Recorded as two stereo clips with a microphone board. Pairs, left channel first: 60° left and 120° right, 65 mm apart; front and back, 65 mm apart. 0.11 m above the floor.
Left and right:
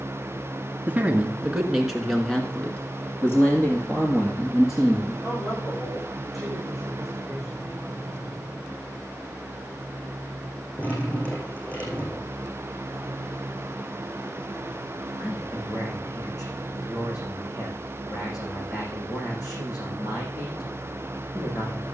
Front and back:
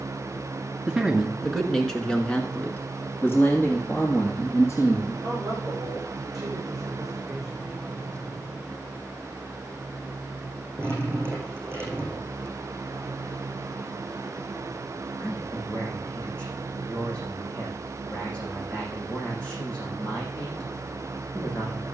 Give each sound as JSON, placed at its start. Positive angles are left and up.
{"t": 0.9, "sound": "a man speaking", "azimuth_deg": -125, "distance_m": 1.7}
{"t": 5.2, "sound": "a man speaking", "azimuth_deg": 100, "distance_m": 8.5}
{"t": 10.8, "sound": "dripping", "azimuth_deg": 125, "distance_m": 5.5}
{"t": 15.2, "sound": "a man speaking", "azimuth_deg": 70, "distance_m": 7.0}